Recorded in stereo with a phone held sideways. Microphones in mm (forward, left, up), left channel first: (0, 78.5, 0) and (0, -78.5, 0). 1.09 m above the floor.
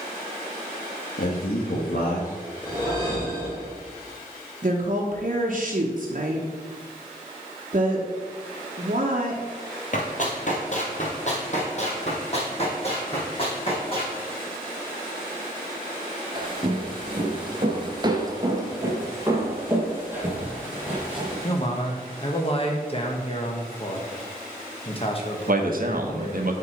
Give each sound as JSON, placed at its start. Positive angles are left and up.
{"t": 1.2, "sound": "a man speaking", "side_deg": 70, "distance_m": 1.3}
{"t": 2.6, "sound": "a whoosh", "side_deg": 25, "distance_m": 4.0}
{"t": 4.6, "sound": "a woman speaking", "side_deg": -55, "distance_m": 1.1}
{"t": 9.9, "sound": "running footsteps", "side_deg": 55, "distance_m": 1.9}
{"t": 16.4, "sound": "footsteps", "side_deg": -30, "distance_m": 1.4}
{"t": 21.4, "sound": "a man speaking", "side_deg": 35, "distance_m": 1.2}
{"t": 25.5, "sound": "a man speaking", "side_deg": -65, "distance_m": 1.1}